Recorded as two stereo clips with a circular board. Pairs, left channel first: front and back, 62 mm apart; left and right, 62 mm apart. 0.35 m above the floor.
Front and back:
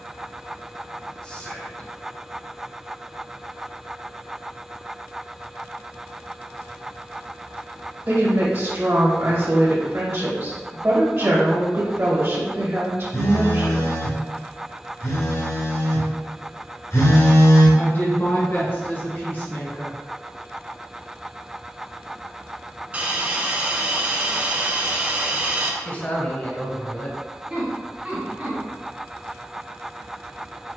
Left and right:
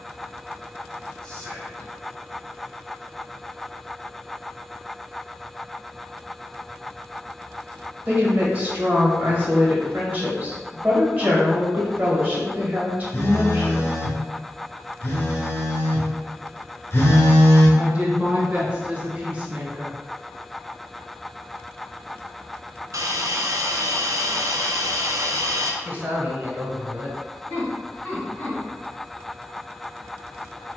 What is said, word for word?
They can make strong, isolated friendships, but in general, good fellowship may have its redemption. I did my best as a peacemaker. He's starting to get over it.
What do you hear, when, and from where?
1.2 s whispering: 40° left, 1.2 m
8.1 s a woman speaking: 150° right, 1.2 m
13.1 s a phone buzzing: 35° left, 1.2 m
17.8 s a woman speaking: 35° right, 1.4 m
22.9 s a hiss: 115° right, 0.7 m
25.8 s a man speaking: 45° right, 1.0 m
27.5 s laughter: 130° left, 1.7 m